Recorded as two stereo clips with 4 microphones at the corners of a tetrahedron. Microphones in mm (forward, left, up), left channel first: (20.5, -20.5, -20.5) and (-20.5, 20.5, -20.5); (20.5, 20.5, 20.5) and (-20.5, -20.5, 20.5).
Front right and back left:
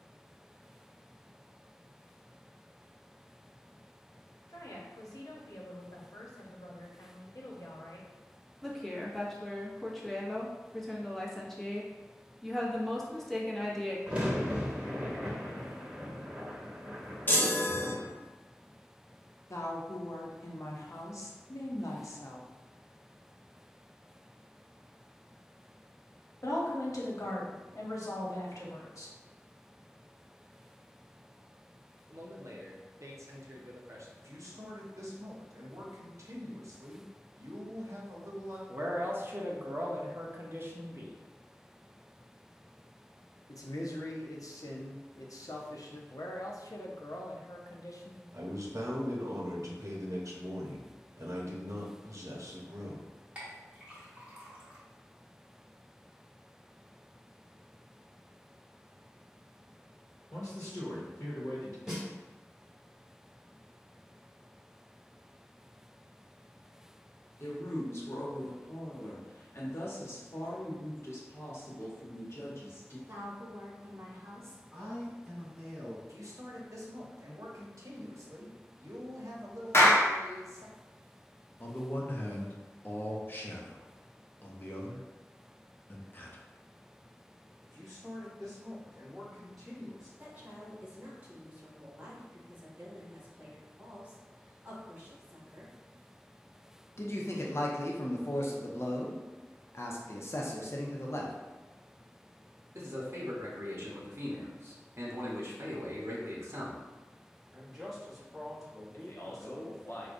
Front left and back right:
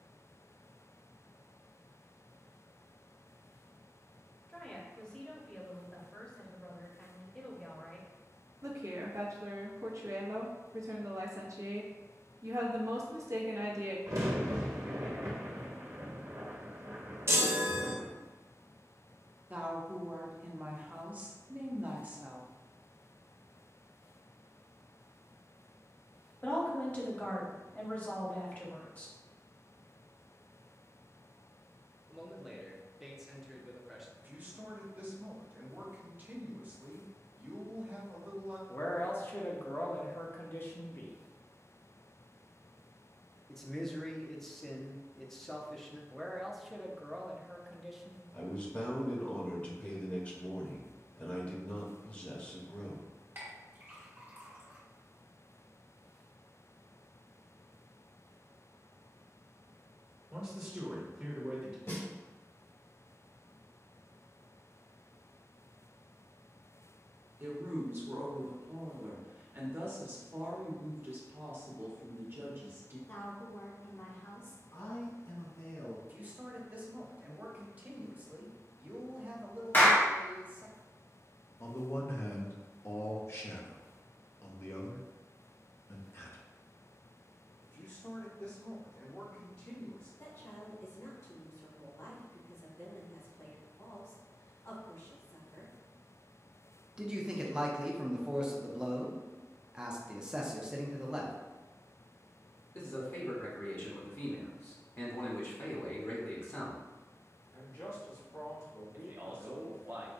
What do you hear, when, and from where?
4.5 s a woman speaking: 30° right, 0.9 m
8.6 s a woman speaking: 130° right, 0.7 m
14.1 s a crack: 155° right, 0.8 m
17.3 s a chime: 95° right, 0.5 m
19.5 s a woman speaking: 75° right, 0.7 m
26.4 s a woman speaking: 20° right, 1.0 m
32.1 s a man speaking: 140° left, 0.7 m
34.2 s a man speaking: 165° left, 0.8 m
38.7 s a man speaking: 90° left, 0.7 m
43.5 s a man speaking: 40° right, 0.6 m
46.1 s a man speaking: 45° right, 0.5 m
48.3 s a man speaking: 105° left, 0.8 m
53.4 s a clink: 165° right, 1.3 m
60.3 s a man speaking: 65° right, 0.9 m
61.9 s a snare drum: 55° left, 1.8 m
67.4 s a woman speaking: 90° right, 1.0 m
73.1 s a woman speaking: 95° left, 0.7 m
74.7 s a man speaking: 50° left, 2.0 m
76.1 s a man speaking: 165° left, 0.8 m
79.7 s a clap: 5° right, 0.7 m
81.6 s a man speaking: 10° left, 0.7 m
87.6 s a man speaking: 50° left, 1.4 m
90.2 s a woman speaking: 70° left, 1.8 m
97.0 s a man speaking: 65° right, 0.6 m
102.8 s a man speaking: 90° left, 0.8 m
107.5 s a man speaking: 50° left, 1.7 m
108.9 s a man speaking: 90° right, 0.8 m